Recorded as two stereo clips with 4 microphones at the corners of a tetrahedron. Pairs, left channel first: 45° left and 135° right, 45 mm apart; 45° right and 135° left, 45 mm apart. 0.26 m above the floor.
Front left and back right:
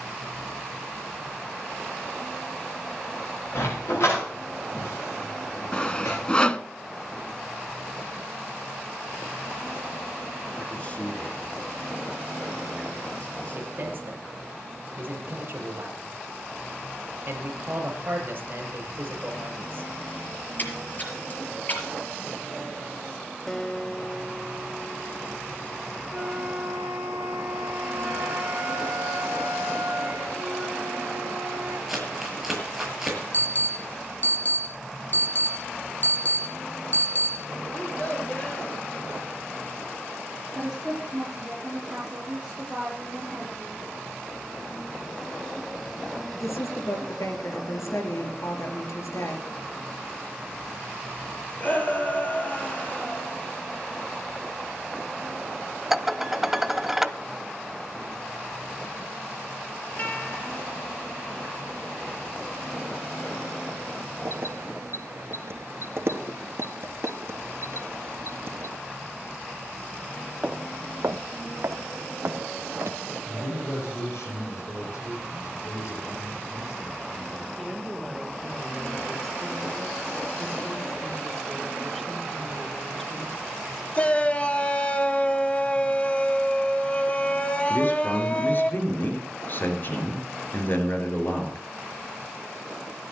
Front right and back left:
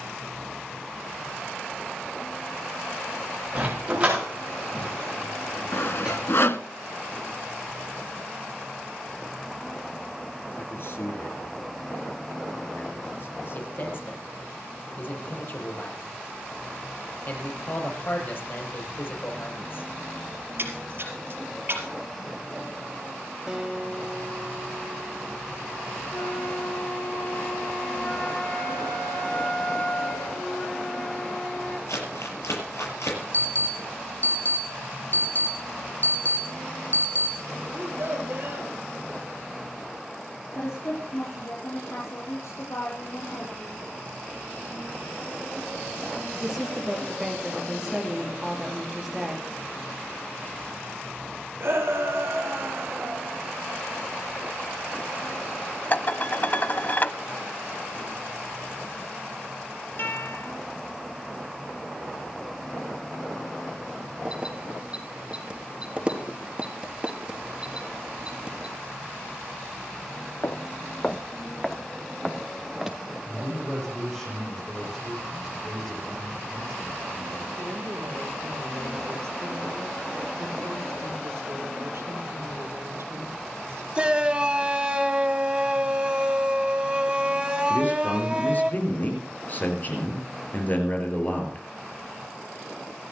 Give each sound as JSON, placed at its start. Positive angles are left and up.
{"t": 3.5, "sound": "a dog barking", "azimuth_deg": 75, "distance_m": 8.0}
{"t": 5.7, "sound": "sawing", "azimuth_deg": -20, "distance_m": 0.7}
{"t": 10.6, "sound": "a man speaking", "azimuth_deg": -15, "distance_m": 4.0}
{"t": 13.5, "sound": "a man speaking", "azimuth_deg": -85, "distance_m": 7.0}
{"t": 20.4, "sound": "a splash", "azimuth_deg": 100, "distance_m": 4.5}
{"t": 23.5, "sound": "a guitar", "azimuth_deg": 100, "distance_m": 1.0}
{"t": 26.1, "sound": "a flute", "azimuth_deg": -80, "distance_m": 4.0}
{"t": 31.9, "sound": "crumpling", "azimuth_deg": -50, "distance_m": 7.0}
{"t": 33.3, "sound": "an alarm", "azimuth_deg": 0, "distance_m": 6.5}
{"t": 37.7, "sound": "a child speaking", "azimuth_deg": 95, "distance_m": 4.5}
{"t": 40.5, "sound": "a woman speaking", "azimuth_deg": -45, "distance_m": 6.0}
{"t": 46.4, "sound": "a woman speaking", "azimuth_deg": 50, "distance_m": 4.0}
{"t": 51.6, "sound": "a shout", "azimuth_deg": 100, "distance_m": 6.5}
{"t": 55.9, "sound": "dishes clattering", "azimuth_deg": -55, "distance_m": 0.7}
{"t": 60.0, "sound": "a guitar", "azimuth_deg": -5, "distance_m": 5.0}
{"t": 64.2, "sound": "keys jangling", "azimuth_deg": -160, "distance_m": 2.5}
{"t": 70.4, "sound": "footsteps", "azimuth_deg": -70, "distance_m": 0.6}
{"t": 73.3, "sound": "a man speaking", "azimuth_deg": 55, "distance_m": 6.5}
{"t": 77.6, "sound": "a woman speaking", "azimuth_deg": 130, "distance_m": 4.5}
{"t": 84.0, "sound": "a shout", "azimuth_deg": 85, "distance_m": 1.4}
{"t": 87.7, "sound": "a man speaking", "azimuth_deg": 5, "distance_m": 5.5}